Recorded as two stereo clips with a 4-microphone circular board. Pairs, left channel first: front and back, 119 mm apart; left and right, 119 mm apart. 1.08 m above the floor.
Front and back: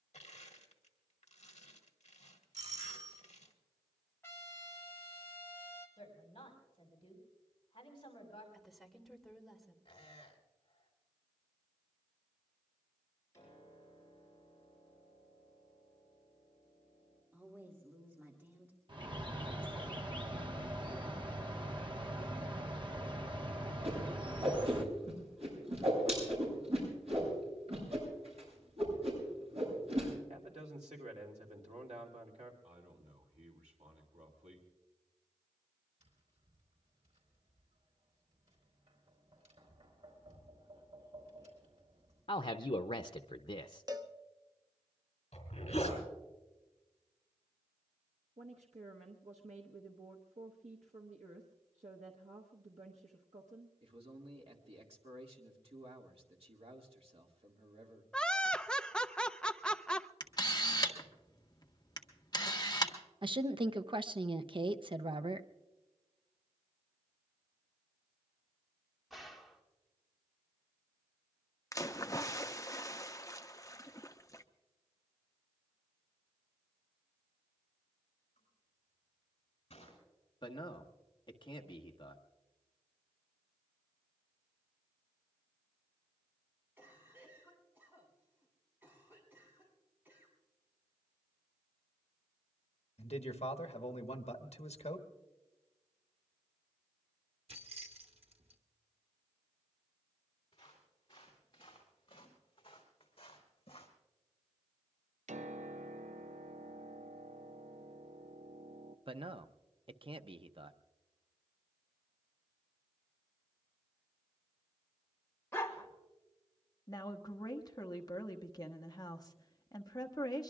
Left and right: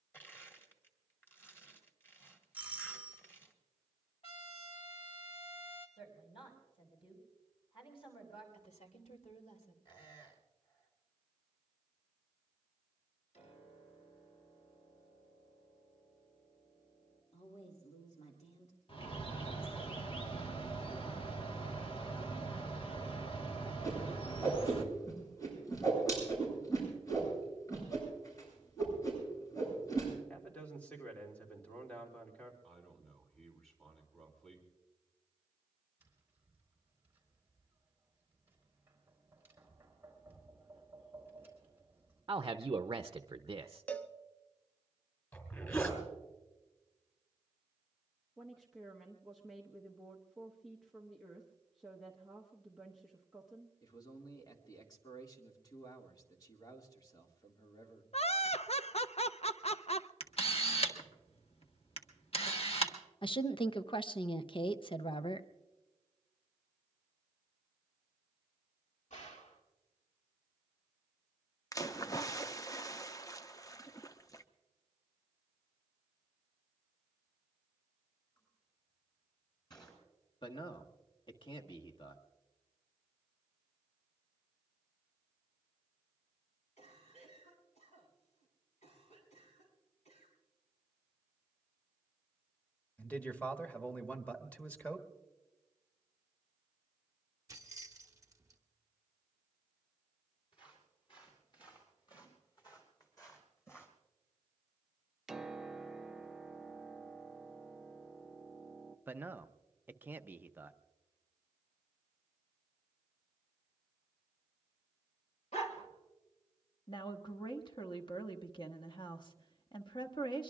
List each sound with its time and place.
0.1 s crushing: 20° left, 1.9 m
2.5 s a doorbell: 170° right, 8.5 m
4.2 s a trumpet: 65° left, 1.7 m
6.0 s a woman speaking: 45° left, 6 m
8.5 s a woman speaking: 90° left, 2.5 m
9.8 s a squeak: 45° left, 2.5 m
13.3 s a piano: 65° left, 9 m
17.3 s a woman speaking: 110° left, 2 m
18.9 s a bird: 130° left, 1.5 m
23.8 s a whoosh: 150° left, 8.5 m
30.3 s a man speaking: 170° left, 3 m
32.6 s a man speaking: 175° left, 2.5 m
36.0 s tapping: 160° right, 4 m
42.3 s a man speaking: 35° right, 0.5 m
43.9 s a cowbell: 160° left, 0.8 m
45.3 s a zipper: 20° left, 4 m
48.4 s a woman speaking: straight behind, 1.1 m
53.8 s a man speaking: 145° left, 2 m
58.1 s laughter: 80° left, 0.6 m
60.2 s a camera shutter: 55° left, 1.4 m
63.2 s a woman speaking: 135° left, 0.6 m
69.1 s a gunshot: 90° left, 1.8 m
71.7 s a splash: 45° left, 0.6 m
78.4 s crushing: 35° left, 8 m
80.4 s a man speaking: 45° left, 1.5 m
86.8 s a cough: 105° left, 9 m
93.0 s a man speaking: 15° left, 1.3 m
97.5 s keys jangling: 150° right, 1.5 m
100.5 s footsteps: 50° left, 5.5 m; by 104.0 s 20° left, 2 m
105.3 s a piano: 175° right, 0.5 m
109.1 s a man speaking: 160° right, 0.6 m
115.5 s a dog barking: 70° left, 1.8 m
116.9 s a woman speaking: 50° left, 1.1 m